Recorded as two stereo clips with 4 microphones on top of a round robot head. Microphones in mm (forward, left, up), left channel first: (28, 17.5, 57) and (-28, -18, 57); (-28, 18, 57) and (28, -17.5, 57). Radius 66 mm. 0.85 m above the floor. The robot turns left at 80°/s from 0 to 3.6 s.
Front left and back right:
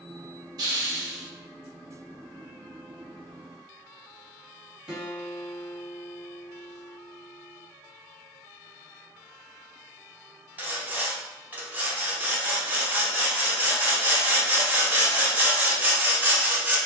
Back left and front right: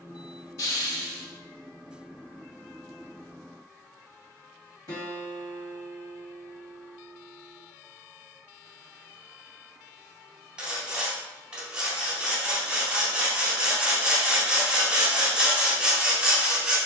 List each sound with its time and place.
0.6 s a hiss: 175° right, 0.6 m; by 1.3 s 130° left, 0.6 m
4.9 s a guitar: 130° left, 1.6 m
10.6 s sawing: 100° right, 0.8 m